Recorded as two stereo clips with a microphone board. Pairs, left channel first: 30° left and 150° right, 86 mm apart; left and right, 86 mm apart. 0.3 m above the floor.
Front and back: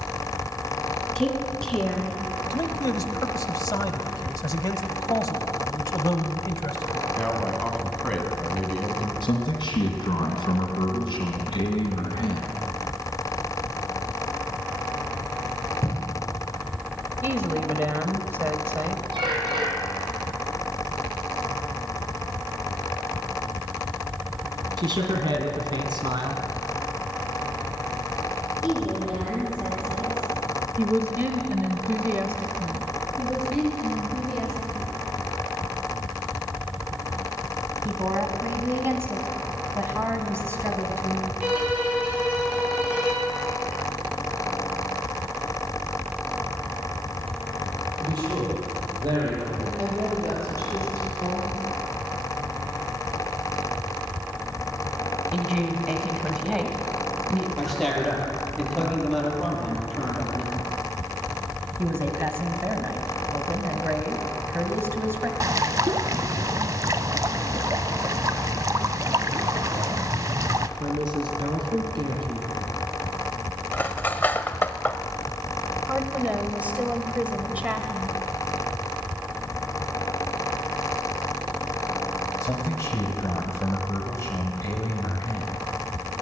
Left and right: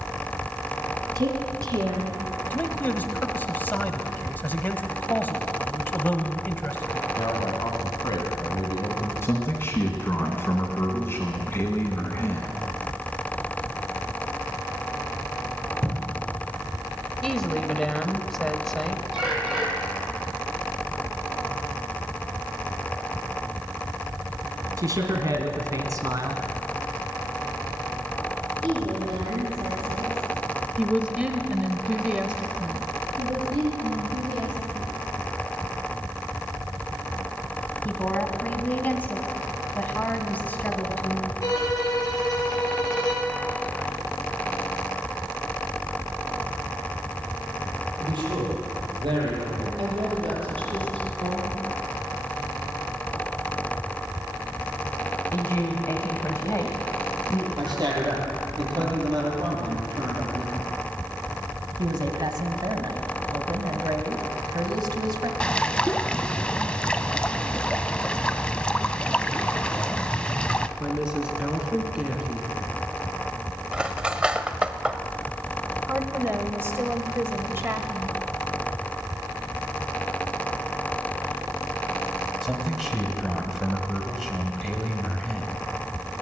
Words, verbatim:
Take care. To make clear this purposive side of the case as against the plausible one, which alone interested me. Now by Autumn Prayer, I may be able... Something she had drawn from her herbal showing gayly in her hand. Easily, madame, said Saint. She shook her head with a faint smile. Easily, madame, said Saint. He was in an enthusiastic mood. He was in an enthusiastic mood. He bore up bravely against it, but hard was the struggle between them. To be sure, very good. I've never got such business before. In June eighteen twenty-eight, I staggered up. His tugging the letter from him turned on me. He was a passing fair knight, open and brave, courteous to his friends. By Missus Alfred Kennedy. Hardquanonne was still in prison at Chatham. Something she had drawn from her herbal showing gaily in her hand.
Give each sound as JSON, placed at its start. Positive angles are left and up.
{"t": 1.1, "sound": "a woman speaking", "azimuth_deg": -55, "distance_m": 3.0}
{"t": 2.5, "sound": "a man speaking", "azimuth_deg": 30, "distance_m": 1.4}
{"t": 7.2, "sound": "a man speaking", "azimuth_deg": 110, "distance_m": 2.5}
{"t": 9.2, "sound": "a man speaking", "azimuth_deg": 30, "distance_m": 2.5}
{"t": 15.8, "sound": "a thud", "azimuth_deg": -25, "distance_m": 3.5}
{"t": 17.2, "sound": "a woman speaking", "azimuth_deg": 170, "distance_m": 1.2}
{"t": 19.1, "sound": "a bird", "azimuth_deg": -170, "distance_m": 3.5}
{"t": 24.8, "sound": "a man speaking", "azimuth_deg": -130, "distance_m": 2.0}
{"t": 28.6, "sound": "a woman speaking", "azimuth_deg": -80, "distance_m": 9.0}
{"t": 30.8, "sound": "a woman speaking", "azimuth_deg": -150, "distance_m": 1.0}
{"t": 33.2, "sound": "a woman speaking", "azimuth_deg": -70, "distance_m": 4.0}
{"t": 37.9, "sound": "a woman speaking", "azimuth_deg": 155, "distance_m": 2.0}
{"t": 41.4, "sound": "a violin", "azimuth_deg": 135, "distance_m": 6.5}
{"t": 48.0, "sound": "a man speaking", "azimuth_deg": -115, "distance_m": 10.0}
{"t": 49.8, "sound": "a woman speaking", "azimuth_deg": -90, "distance_m": 7.0}
{"t": 55.3, "sound": "a woman speaking", "azimuth_deg": 130, "distance_m": 1.4}
{"t": 57.6, "sound": "a man speaking", "azimuth_deg": -60, "distance_m": 6.5}
{"t": 61.8, "sound": "a man speaking", "azimuth_deg": -95, "distance_m": 1.8}
{"t": 65.4, "sound": "a bird", "azimuth_deg": 165, "distance_m": 0.6}
{"t": 70.8, "sound": "a woman speaking", "azimuth_deg": -170, "distance_m": 3.0}
{"t": 73.7, "sound": "cutlery clinking", "azimuth_deg": -20, "distance_m": 0.8}
{"t": 75.9, "sound": "a woman speaking", "azimuth_deg": -100, "distance_m": 1.6}
{"t": 82.4, "sound": "a man speaking", "azimuth_deg": -5, "distance_m": 2.0}